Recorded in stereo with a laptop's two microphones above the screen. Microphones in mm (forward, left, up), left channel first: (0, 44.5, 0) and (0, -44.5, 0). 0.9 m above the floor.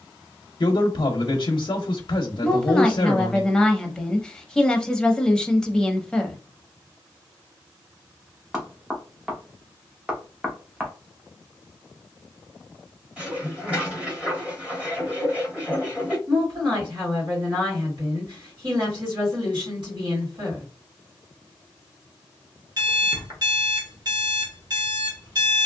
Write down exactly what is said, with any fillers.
Fyodor Pavlovitch himself was present at More the whole polite, ceremony. However, than I had been, he left his resolution to be inferred. More polite, however, than I had been, he left his resolution to be inferred.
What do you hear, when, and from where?
0.6 s a man speaking: 60° left (ahead or behind), 0.6 m
2.4 s a woman speaking: 10° left (ahead or behind), 0.7 m
8.5 s knocking: 10° right (ahead or behind), 0.8 m
13.2 s dishes clattering: 15° right (ahead or behind), 1.4 m
16.3 s a woman speaking: 70° right (ahead or behind), 2.5 m
22.8 s an alarm clock: 50° right (ahead or behind), 1.0 m